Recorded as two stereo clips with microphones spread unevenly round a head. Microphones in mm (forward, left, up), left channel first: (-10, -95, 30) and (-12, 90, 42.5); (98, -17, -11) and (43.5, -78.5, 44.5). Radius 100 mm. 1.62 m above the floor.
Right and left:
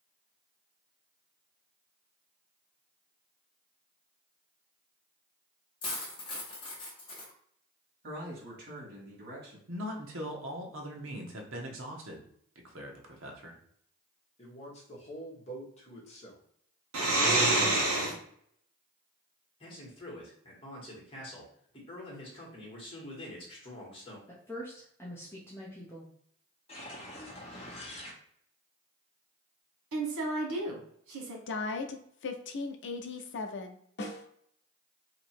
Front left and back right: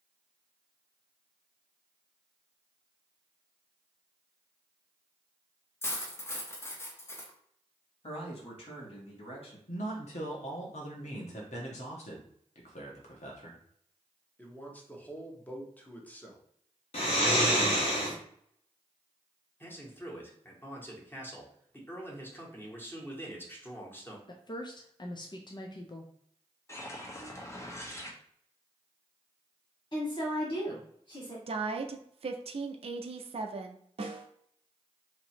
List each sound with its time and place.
5.8 s cutlery clinking: 80° right, 0.7 m
8.0 s a man speaking: 50° left, 1.8 m
9.7 s a man speaking: 75° left, 0.9 m
14.4 s a man speaking: 30° right, 1.1 m
16.9 s snoring: 70° left, 1.1 m
19.6 s a man speaking: 25° right, 1.5 m
24.3 s a woman speaking: 10° right, 0.6 m
26.7 s a whoosh: 45° right, 0.9 m
29.9 s a woman speaking: 100° left, 1.3 m
31.5 s a woman speaking: 110° right, 0.6 m
34.0 s a snare drum: 120° right, 0.7 m